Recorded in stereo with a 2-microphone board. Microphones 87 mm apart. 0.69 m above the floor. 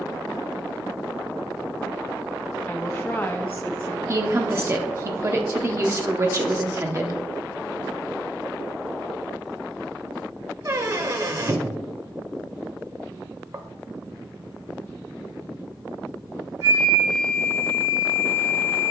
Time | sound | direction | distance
2.7 | a woman speaking | 25° left (ahead or behind) | 1.0 m
4.1 | a woman speaking | 30° right (ahead or behind) | 1.2 m
10.7 | a squeak | 35° right (ahead or behind) | 0.9 m
16.6 | a flute | 35° right (ahead or behind) | 4.5 m